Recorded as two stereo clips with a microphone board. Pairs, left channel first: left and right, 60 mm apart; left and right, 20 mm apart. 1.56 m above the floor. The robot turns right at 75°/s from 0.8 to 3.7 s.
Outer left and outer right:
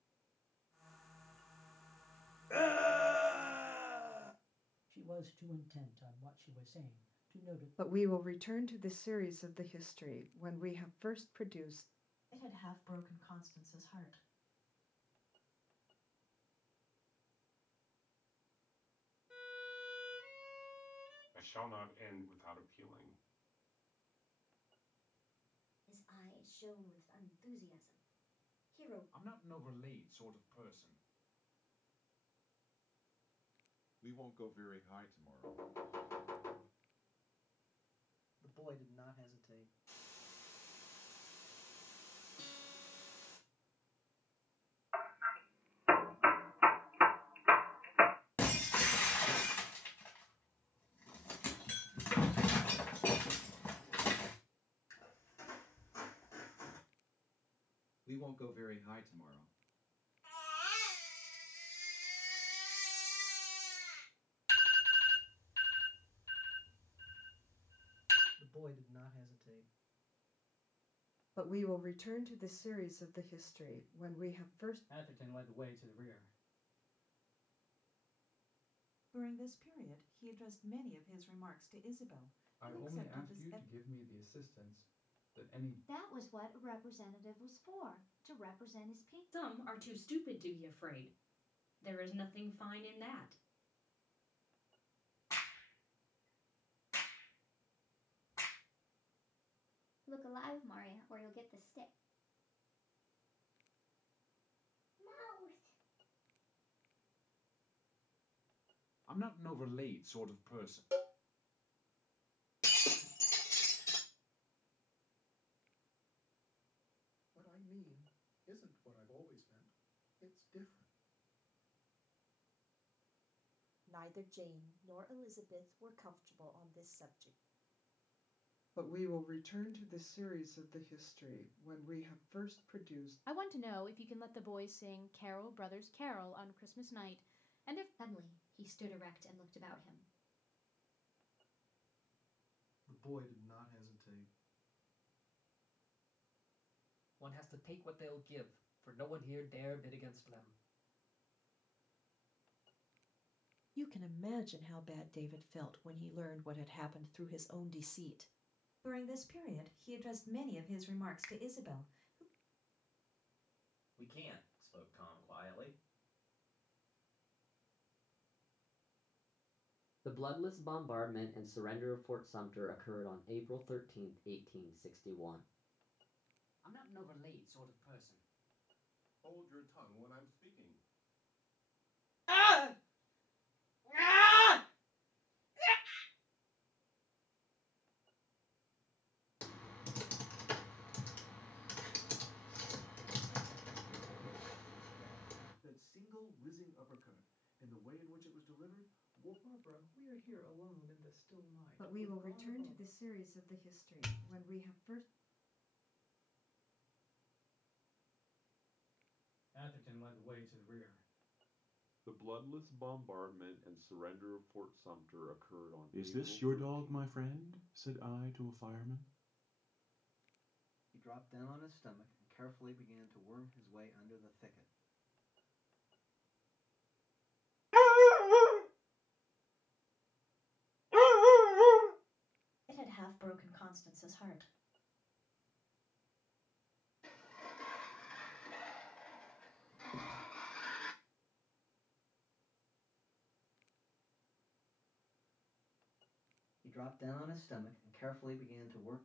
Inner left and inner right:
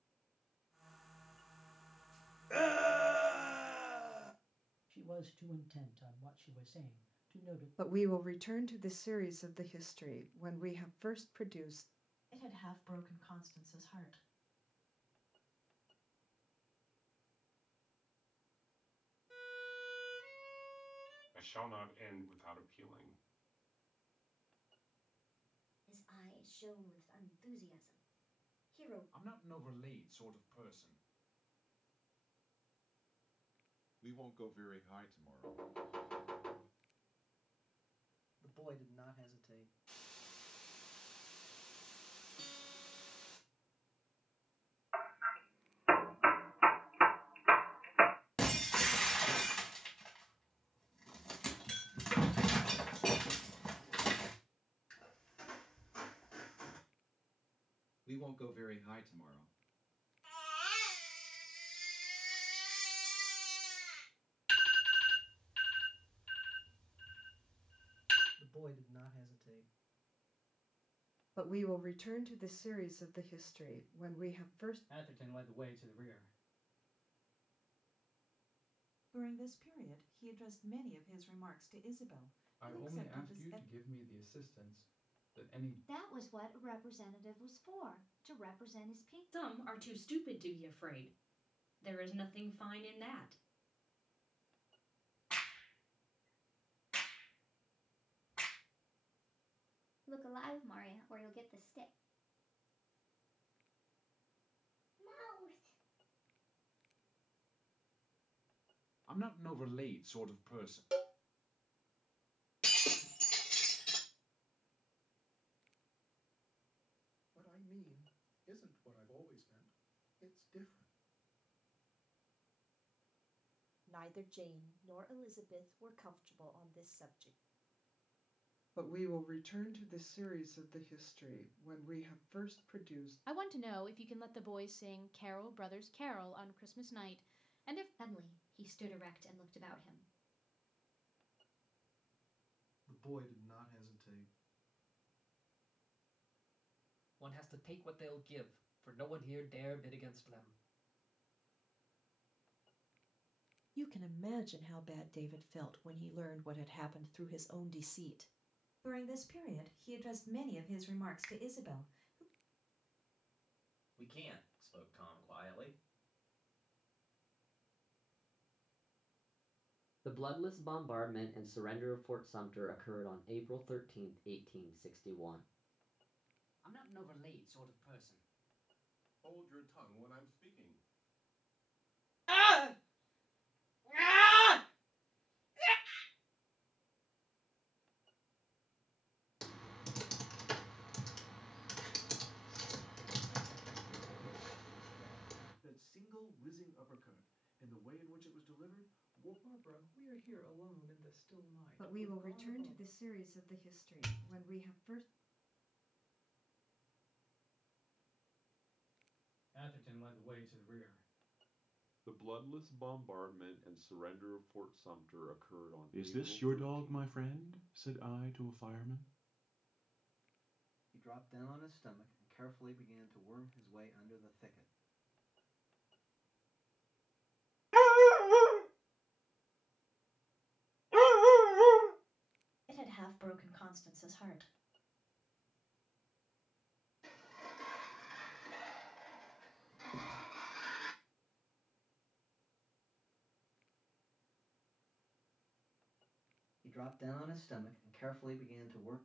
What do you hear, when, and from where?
2.5 s a shout: 130° left, 0.8 m; by 4.3 s 140° right, 0.8 m
4.9 s a man speaking: 55° right (ahead or behind), 0.8 m
7.8 s a woman speaking: 20° left (ahead or behind), 0.5 m
12.3 s a woman speaking: 80° left, 3.5 m
19.3 s a violin: 15° right (ahead or behind), 0.9 m
21.3 s a man speaking: 90° left, 3 m
25.9 s a woman speaking: 85° left, 2 m
29.1 s a man speaking: 40° left (ahead or behind), 1.6 m
34.0 s a man speaking: 45° left (ahead or behind), 1.0 m
35.4 s knocking: 75° left (ahead or behind), 3 m
38.4 s a man speaking: 70° left (ahead or behind), 1.4 m
39.9 s a hiss: 65° left (ahead or behind), 3.5 m
42.4 s a guitar: 45° left (ahead or behind), 1.5 m
44.9 s hammering: 30° right (ahead or behind), 1.3 m
48.4 s breaking glass: 40° left (ahead or behind), 1.2 m
54.9 s a squeak: 80° left, 3.5 m
58.1 s a man speaking: 75° left (ahead or behind), 4 m
60.2 s a baby crying: 60° left (ahead or behind), 2.5 m
64.5 s an alarm: 75° left (ahead or behind), 3.5 m
68.4 s a man speaking: 20° right (ahead or behind), 1.5 m
71.4 s a woman speaking: 55° left (ahead or behind), 0.9 m
74.9 s a man speaking: 85° left, 3.5 m
79.1 s a woman speaking: 30° left (ahead or behind), 1.5 m
82.6 s a man speaking: 80° left, 3.5 m
85.9 s a woman speaking: 70° left (ahead or behind), 1.5 m
89.3 s a woman speaking: 65° left (ahead or behind), 2 m
95.3 s a crack: 80° left, 3 m
100.1 s a woman speaking: 85° left, 1.0 m
105.0 s a child speaking: 75° left (ahead or behind), 2 m
109.1 s a man speaking: 50° left (ahead or behind), 0.9 m
110.9 s a cowbell: 45° right (ahead or behind), 0.6 m
112.6 s breaking glass: 75° left (ahead or behind), 4 m
117.3 s a man speaking: 70° left (ahead or behind), 2.5 m
123.9 s a woman speaking: 65° right (ahead or behind), 0.7 m
128.8 s a woman speaking: 70° left (ahead or behind), 1.1 m
133.3 s a woman speaking: 45° left (ahead or behind), 0.5 m
138.0 s a woman speaking: 70° left (ahead or behind), 1.1 m
142.9 s a man speaking: 75° left (ahead or behind), 3.5 m
147.2 s a man speaking: 65° left (ahead or behind), 1.4 m
153.8 s a woman speaking: 10° left (ahead or behind), 0.6 m
158.8 s a woman speaking: 5° right (ahead or behind), 1.4 m
161.2 s a finger snap: 45° left (ahead or behind), 0.5 m
164.0 s a man speaking: 85° left, 3 m
170.1 s a man speaking: 65° left (ahead or behind), 0.7 m
176.6 s a man speaking: 75° left (ahead or behind), 1.8 m
179.2 s a man speaking: 90° left, 3 m
182.3 s a scream: 85° left, 2.0 m
185.8 s a bird: centre (ahead or behind), 1.0 m
189.4 s typing on a keyboard: 35° left (ahead or behind), 1.1 m
195.6 s a man speaking: 85° left, 3.5 m
199.4 s a woman speaking: 80° left, 3.5 m
201.8 s a woman speaking: 60° left (ahead or behind), 1.5 m
204.0 s a pop: 5° right (ahead or behind), 0.7 m
209.5 s a man speaking: 55° left (ahead or behind), 1.8 m
212.1 s a man speaking: 40° right (ahead or behind), 0.7 m
215.9 s a man speaking: 70° right (ahead or behind), 0.5 m
220.9 s a man speaking: 40° left (ahead or behind), 1.7 m
227.7 s a dog barking: 15° right (ahead or behind), 0.9 m
232.7 s a woman speaking: 65° left (ahead or behind), 2 m
237.0 s a sliding door: 20° left (ahead or behind), 0.6 m
239.9 s writing: 20° right (ahead or behind), 1.4 m
246.6 s a man speaking: 80° left, 1.9 m